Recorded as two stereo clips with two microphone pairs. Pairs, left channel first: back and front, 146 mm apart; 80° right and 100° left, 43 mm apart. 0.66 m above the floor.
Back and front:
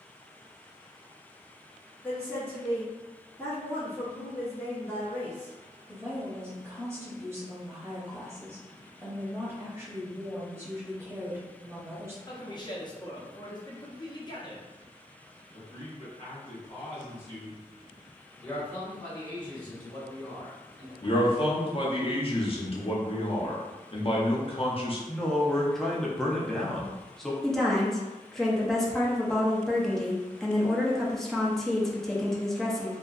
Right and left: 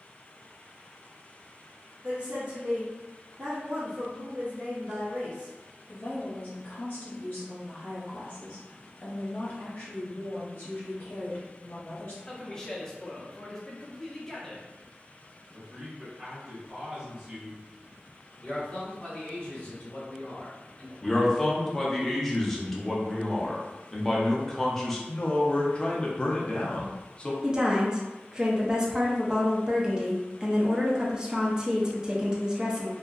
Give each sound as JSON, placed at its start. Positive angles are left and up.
{"t": 2.0, "sound": "a woman speaking", "azimuth_deg": 100, "distance_m": 1.1}
{"t": 5.9, "sound": "a woman speaking", "azimuth_deg": -65, "distance_m": 0.8}
{"t": 12.3, "sound": "a man speaking", "azimuth_deg": -150, "distance_m": 0.6}
{"t": 15.5, "sound": "a man speaking", "azimuth_deg": 155, "distance_m": 1.6}
{"t": 18.4, "sound": "a man speaking", "azimuth_deg": -110, "distance_m": 1.3}
{"t": 21.0, "sound": "a man speaking", "azimuth_deg": -160, "distance_m": 0.7}
{"t": 25.1, "sound": "a man speaking", "azimuth_deg": -95, "distance_m": 0.5}
{"t": 27.4, "sound": "a woman speaking", "azimuth_deg": 95, "distance_m": 0.5}